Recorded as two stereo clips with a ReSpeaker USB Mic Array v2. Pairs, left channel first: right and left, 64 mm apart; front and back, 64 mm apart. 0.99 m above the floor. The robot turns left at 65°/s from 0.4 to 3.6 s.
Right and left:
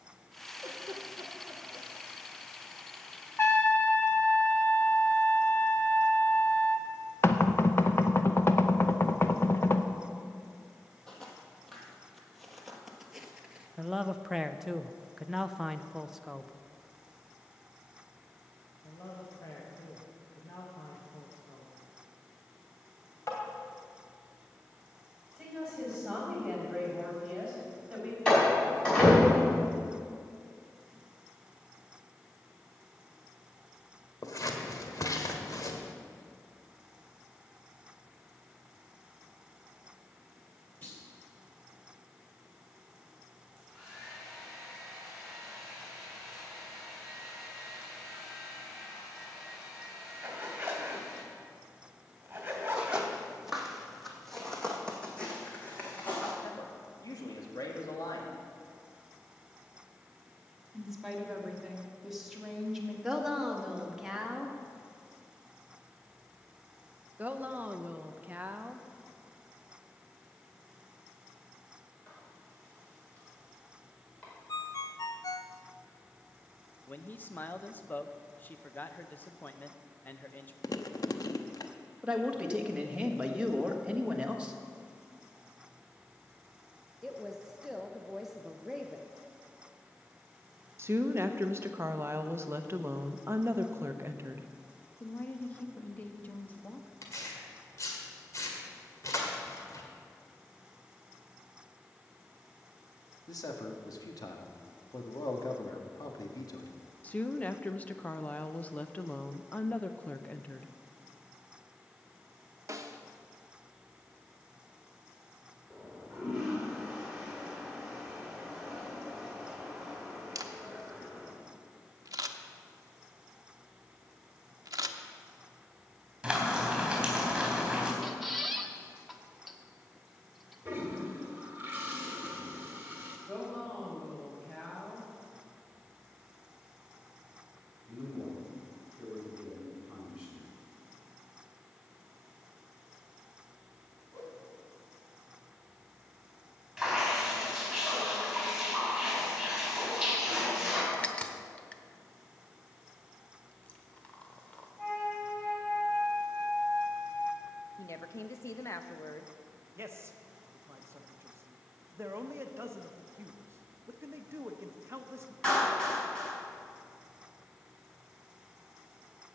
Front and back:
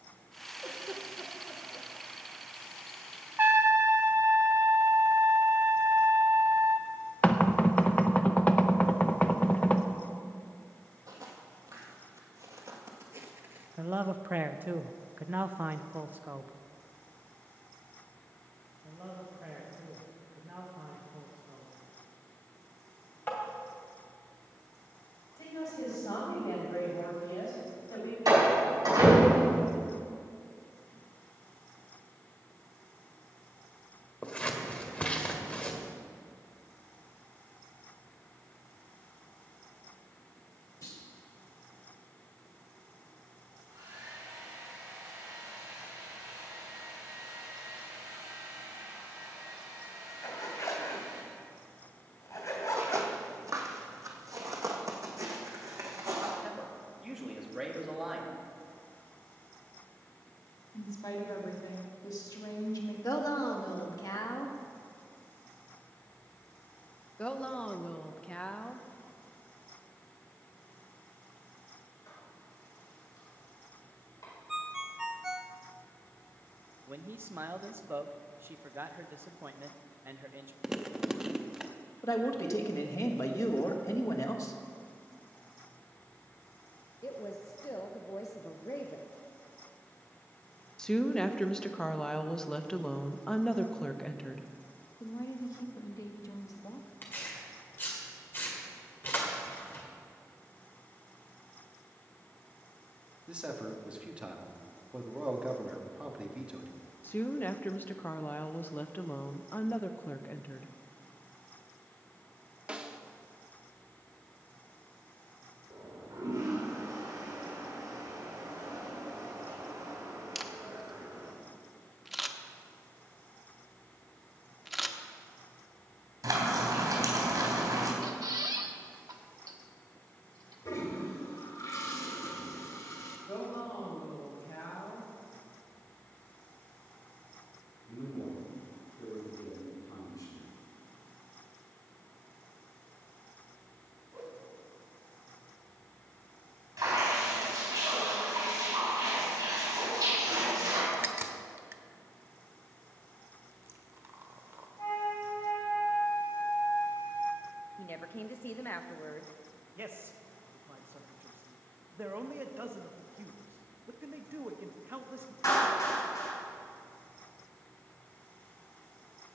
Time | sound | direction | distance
0.6 | a giggle | 125° left | 1.3 m
3.4 | a trumpet | 130° right | 0.7 m
7.2 | knocking | 55° right | 0.6 m
11.1 | footsteps | 170° right | 2.5 m
13.8 | a man speaking | 165° left | 0.5 m
18.8 | a man speaking | 120° right | 1.4 m
23.3 | tapping | 55° right | 2.5 m
25.4 | a woman speaking | 10° left | 5.5 m
28.2 | a door slam | 170° right | 5.5 m
34.2 | scissors | 65° right | 1.4 m
40.8 | a clunk | 25° right | 3 m
43.6 | a hair dryer | 175° right | 5 m
50.2 | a zipper | 30° left | 2.5 m
52.8 | footsteps | 160° left | 1.7 m
56.4 | a man speaking | 95° right | 2 m
60.7 | a woman speaking | 5° left | 2 m
63.0 | a woman speaking | 10° left | 1.6 m
67.2 | a woman speaking | 55° left | 0.7 m
72.1 | writing | 20° right | 4.5 m
74.5 | a ringtone | 100° right | 0.5 m
76.9 | a man speaking | 140° right | 0.7 m
80.6 | chewing | 100° right | 0.6 m
82.0 | a man speaking | 20° left | 1.3 m
87.0 | a woman speaking | 5° left | 0.7 m
90.8 | a woman speaking | 75° left | 0.7 m
95.0 | a woman speaking | 25° right | 1.0 m
97.0 | tearing paper | 55° right | 2 m
103.3 | a man speaking | 105° right | 1.4 m
107.0 | a woman speaking | 35° right | 0.5 m
112.7 | a snare drum | 110° left | 1.0 m
115.7 | a toilet flushing | 175° left | 3 m
120.3 | a camera shutter | 95° left | 0.8 m
126.2 | frying | 170° left | 3.5 m
128.0 | a squeak | straight behind | 1.1 m
130.7 | a toilet flushing | 25° left | 2.5 m
133.3 | a woman speaking | 25° right | 5.5 m
137.9 | a man speaking | 15° left | 5.5 m
144.1 | a whoosh | 125° right | 2.5 m
146.8 | dripping | 175° left | 4.5 m
150.9 | a crack | 150° right | 0.8 m
154.8 | a flute | 20° right | 3.5 m
157.8 | a woman speaking | 50° right | 0.7 m
159.8 | a man speaking | 130° left | 0.9 m
165.4 | a clap | 15° right | 6 m